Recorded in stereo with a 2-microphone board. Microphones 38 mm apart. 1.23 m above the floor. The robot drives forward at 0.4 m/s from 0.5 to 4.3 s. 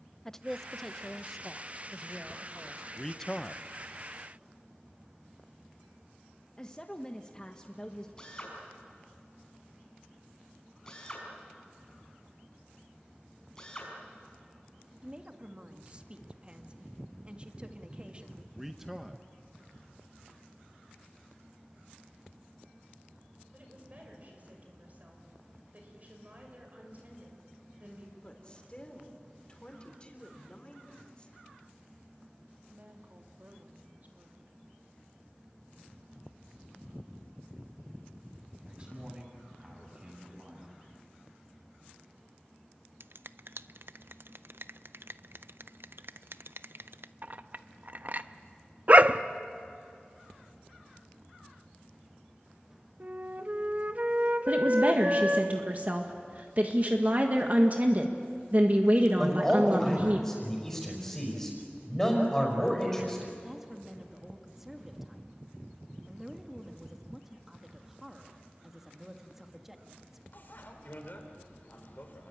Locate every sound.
0.2 s a woman speaking: 10° left (ahead or behind), 0.7 m; by 2.9 s 5° left (ahead or behind), 1.6 m
3.0 s a man speaking: 10° left (ahead or behind), 0.9 m; by 3.6 s 15° left (ahead or behind), 0.6 m
6.6 s a woman speaking: 20° left (ahead or behind), 1.2 m
8.2 s a drill: 20° left (ahead or behind), 6 m
15.0 s a woman speaking: 25° right (ahead or behind), 1.8 m
18.5 s a man speaking: 10° right (ahead or behind), 0.8 m
23.5 s a woman speaking: 40° right (ahead or behind), 6.5 m
28.2 s a woman speaking: 25° left (ahead or behind), 3.5 m
32.7 s a woman speaking: 45° right (ahead or behind), 3 m
38.6 s a man speaking: 30° right (ahead or behind), 7.5 m
43.0 s a finger snap: 70° right (ahead or behind), 0.6 m
47.2 s a clink: 45° right (ahead or behind), 0.8 m
48.9 s a dog barking: 35° right (ahead or behind), 0.7 m
53.0 s a flute: 40° right (ahead or behind), 1.1 m
54.5 s a woman speaking: 45° right (ahead or behind), 1.7 m
59.2 s a man speaking: 10° left (ahead or behind), 5.5 m
63.4 s a woman speaking: 10° right (ahead or behind), 1.6 m
70.3 s a bicycle bell: 55° left (ahead or behind), 3.5 m